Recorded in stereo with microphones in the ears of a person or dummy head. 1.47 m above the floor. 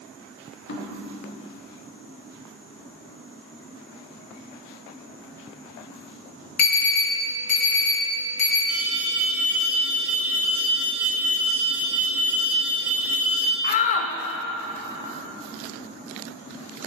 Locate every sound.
0.7 s knocking: 65° left (ahead or behind), 1.7 m
6.6 s an alarm: 50° left (ahead or behind), 1.6 m
8.7 s an alarm: 10° right (ahead or behind), 0.9 m
13.6 s a shout: 45° left (ahead or behind), 0.5 m